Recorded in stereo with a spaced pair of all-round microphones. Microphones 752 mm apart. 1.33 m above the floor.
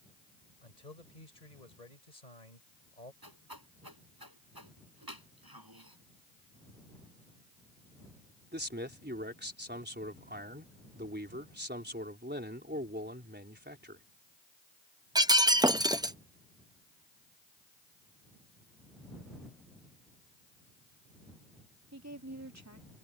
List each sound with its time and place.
0.6 s a man speaking: 75° left (ahead or behind)
3.2 s a whoosh: 30° right (ahead or behind)
8.5 s a man speaking: 15° right (ahead or behind)
15.2 s breaking glass: 5° right (ahead or behind)
21.9 s a woman speaking: 20° right (ahead or behind)